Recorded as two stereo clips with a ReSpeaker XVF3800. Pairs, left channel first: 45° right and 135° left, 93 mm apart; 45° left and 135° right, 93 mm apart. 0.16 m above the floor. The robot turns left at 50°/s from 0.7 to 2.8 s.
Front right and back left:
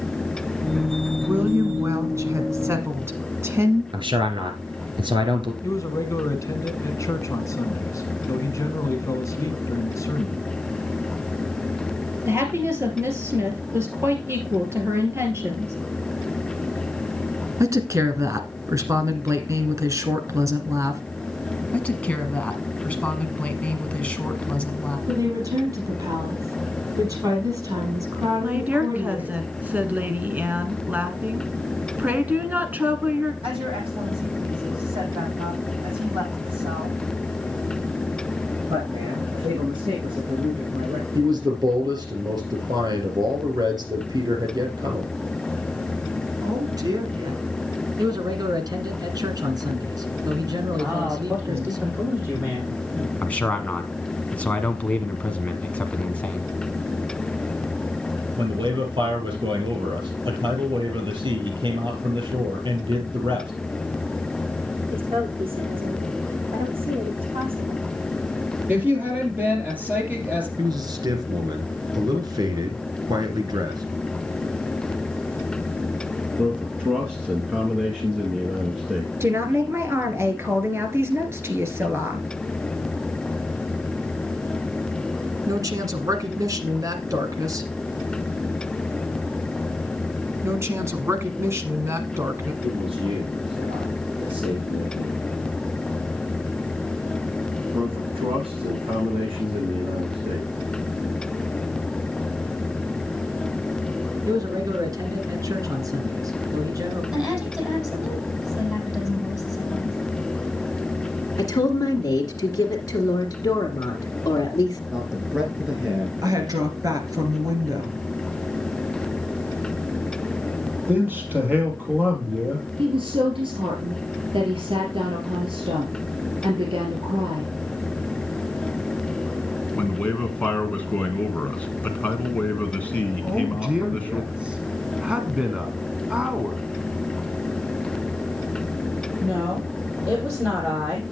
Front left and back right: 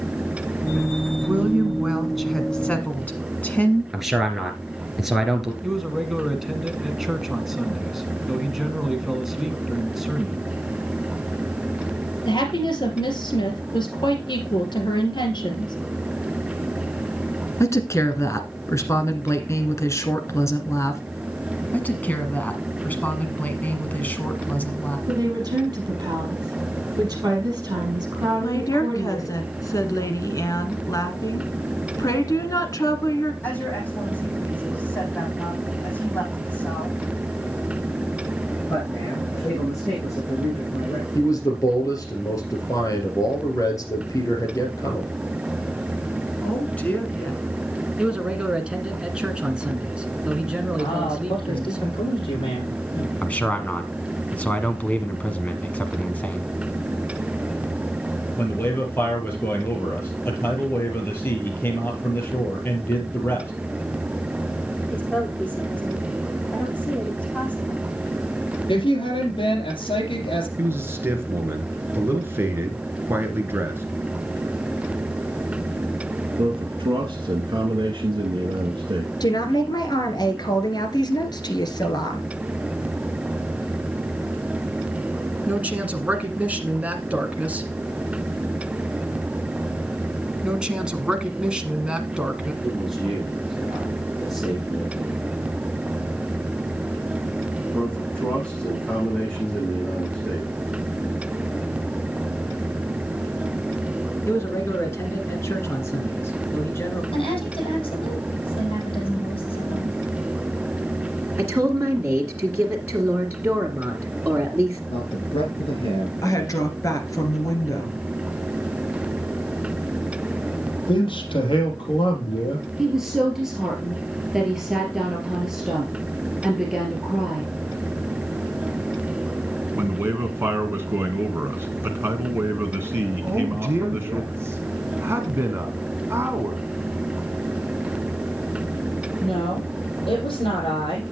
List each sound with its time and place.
1.2 s a woman speaking: 175° right, 1.4 m; by 3.8 s 105° left, 1.4 m
3.9 s a man speaking: 140° left, 2 m
5.6 s a man speaking: 55° right, 1.7 m
12.3 s a woman speaking: 75° left, 3 m
17.6 s a woman speaking: 90° left, 1.5 m
21.7 s a woman speaking: 5° left, 1.5 m
25.1 s a woman speaking: straight behind, 4.5 m
28.4 s a woman speaking: 70° left, 1.4 m
33.4 s a woman speaking: 115° left, 8.5 m
38.7 s a man speaking: 105° left, 6.5 m
41.1 s a man speaking: 95° left, 2.5 m
46.4 s a man speaking: 115° left, 2 m
48.0 s a man speaking: 150° left, 1.7 m
50.8 s a man speaking: 70° left, 5.5 m
53.2 s a man speaking: straight ahead, 1.1 m
58.4 s a man speaking: 110° left, 3 m
64.9 s a woman speaking: 120° left, 7.5 m
68.7 s a woman speaking: 65° left, 3.5 m
70.6 s a man speaking: 165° left, 2.5 m
76.4 s a man speaking: 155° right, 1.8 m
79.2 s a woman speaking: 75° left, 2.0 m
85.5 s a woman speaking: 160° left, 1.7 m
90.4 s a woman speaking: 155° left, 1.2 m
92.6 s a man speaking: 140° left, 6 m
97.7 s a man speaking: 120° left, 7 m
104.2 s a man speaking: 100° left, 2.5 m
107.1 s a woman speaking: 65° left, 6.5 m
111.4 s a woman speaking: 70° right, 2 m
114.9 s a man speaking: 55° left, 5.5 m
116.2 s a woman speaking: 95° left, 2.5 m
120.9 s a man speaking: 65° left, 3.5 m
122.8 s a woman speaking: 140° left, 2.5 m
129.8 s a man speaking: 105° right, 1.5 m
133.2 s a man speaking: 160° right, 1.2 m
139.2 s a woman speaking: 70° left, 6 m